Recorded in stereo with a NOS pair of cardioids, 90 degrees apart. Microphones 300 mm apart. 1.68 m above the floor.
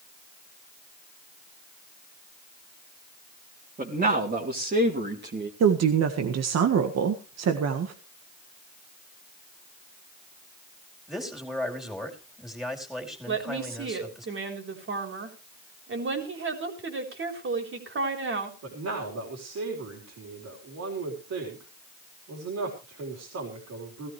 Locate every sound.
3.8 s a man speaking: 30° right, 3 m; by 5.5 s 40° right, 2.5 m
5.6 s a woman speaking: 60° right, 1.7 m
11.1 s a man speaking: straight ahead, 4 m
13.3 s a woman speaking: 45° right, 4 m
18.6 s a man speaking: 65° right, 4.5 m